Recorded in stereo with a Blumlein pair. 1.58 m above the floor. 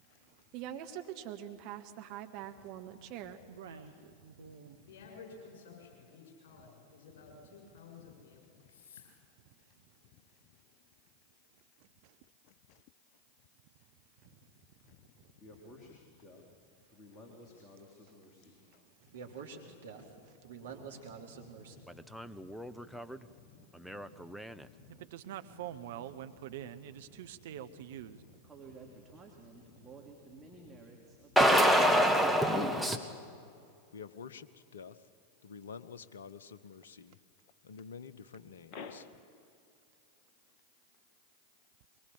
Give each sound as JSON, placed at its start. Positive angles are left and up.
{"t": 0.5, "sound": "a woman speaking", "azimuth_deg": -45, "distance_m": 1.7}
{"t": 3.5, "sound": "a woman speaking", "azimuth_deg": -60, "distance_m": 1.1}
{"t": 4.9, "sound": "a man speaking", "azimuth_deg": 55, "distance_m": 6.5}
{"t": 8.7, "sound": "a whoosh", "azimuth_deg": 55, "distance_m": 5.0}
{"t": 15.4, "sound": "a man speaking", "azimuth_deg": 20, "distance_m": 3.5}
{"t": 19.1, "sound": "a man speaking", "azimuth_deg": -65, "distance_m": 3.0}
{"t": 21.9, "sound": "a man speaking", "azimuth_deg": 0, "distance_m": 0.9}
{"t": 24.9, "sound": "a man speaking", "azimuth_deg": -55, "distance_m": 0.9}
{"t": 28.3, "sound": "a woman speaking", "azimuth_deg": -15, "distance_m": 3.0}
{"t": 31.4, "sound": "a drill", "azimuth_deg": 0, "distance_m": 1.6}
{"t": 33.9, "sound": "a man speaking", "azimuth_deg": 65, "distance_m": 1.0}
{"t": 38.7, "sound": "a pop", "azimuth_deg": 40, "distance_m": 1.6}